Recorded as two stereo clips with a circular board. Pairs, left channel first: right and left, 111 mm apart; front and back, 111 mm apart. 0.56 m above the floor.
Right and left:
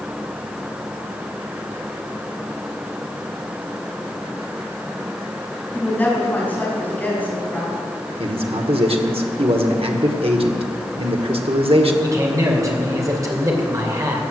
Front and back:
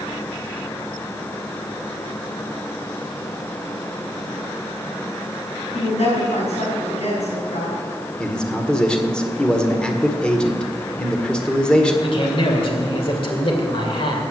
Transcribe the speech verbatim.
He would have to construct the deaths of God. In his compositions, he was an active agent in the crystallization. Gay narrative is a to lift my hand.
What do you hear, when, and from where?
5.7 s a woman speaking: 15° right, 4.5 m
8.2 s a man speaking: 80° left, 1.5 m
12.0 s a man speaking: 30° left, 2.5 m